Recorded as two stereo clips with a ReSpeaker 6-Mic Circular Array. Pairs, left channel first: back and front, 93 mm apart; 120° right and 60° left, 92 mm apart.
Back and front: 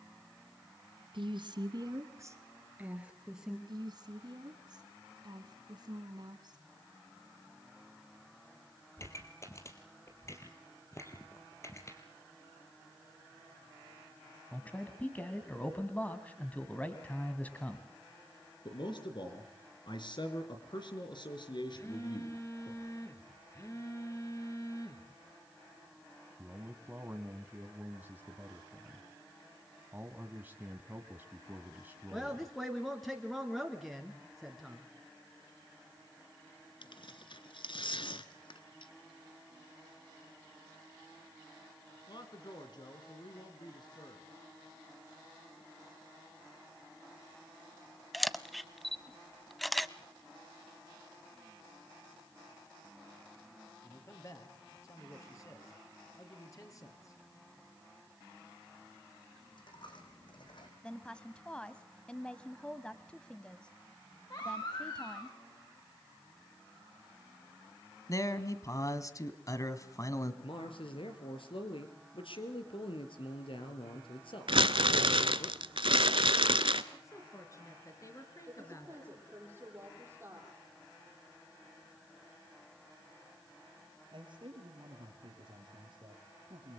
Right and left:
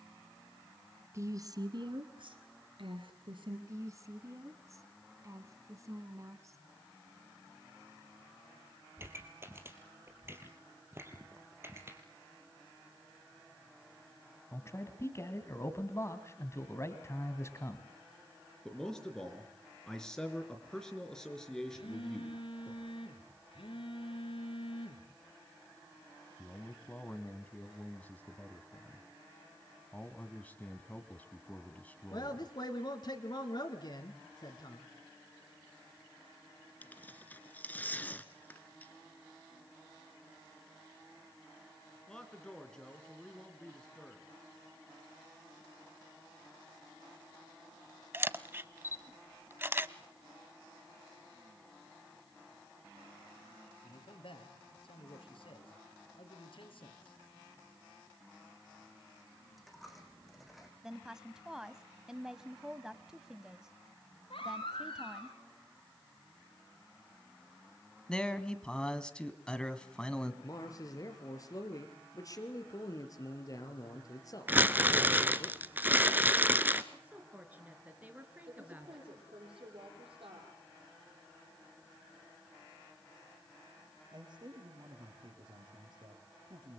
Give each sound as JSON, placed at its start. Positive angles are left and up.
{"t": 1.1, "sound": "a woman speaking", "azimuth_deg": 5, "distance_m": 2.0}
{"t": 3.7, "sound": "a woman speaking", "azimuth_deg": 15, "distance_m": 1.9}
{"t": 9.0, "sound": "a pop", "azimuth_deg": 125, "distance_m": 3.5}
{"t": 14.5, "sound": "a man speaking", "azimuth_deg": -120, "distance_m": 1.8}
{"t": 18.6, "sound": "a man speaking", "azimuth_deg": 160, "distance_m": 3.5}
{"t": 21.7, "sound": "a phone buzzing", "azimuth_deg": -125, "distance_m": 3.0}
{"t": 26.4, "sound": "a man speaking", "azimuth_deg": -55, "distance_m": 1.3}
{"t": 32.1, "sound": "a man speaking", "azimuth_deg": -90, "distance_m": 2.5}
{"t": 36.8, "sound": "tearing paper", "azimuth_deg": 170, "distance_m": 1.4}
{"t": 42.1, "sound": "a man speaking", "azimuth_deg": 160, "distance_m": 2.5}
{"t": 48.1, "sound": "a camera shutter", "azimuth_deg": 90, "distance_m": 0.8}
{"t": 53.8, "sound": "a man speaking", "azimuth_deg": -130, "distance_m": 5.0}
{"t": 59.5, "sound": "a dropped coin", "azimuth_deg": 150, "distance_m": 5.5}
{"t": 60.8, "sound": "a woman speaking", "azimuth_deg": 130, "distance_m": 1.0}
{"t": 64.3, "sound": "a baby crying", "azimuth_deg": -140, "distance_m": 9.0}
{"t": 68.1, "sound": "a man speaking", "azimuth_deg": 165, "distance_m": 1.6}
{"t": 70.4, "sound": "a man speaking", "azimuth_deg": -170, "distance_m": 3.5}
{"t": 74.5, "sound": "crumpling", "azimuth_deg": -10, "distance_m": 0.9}
{"t": 76.9, "sound": "a woman speaking", "azimuth_deg": 130, "distance_m": 3.5}
{"t": 78.5, "sound": "a woman speaking", "azimuth_deg": 70, "distance_m": 8.0}
{"t": 84.1, "sound": "a man speaking", "azimuth_deg": 25, "distance_m": 5.5}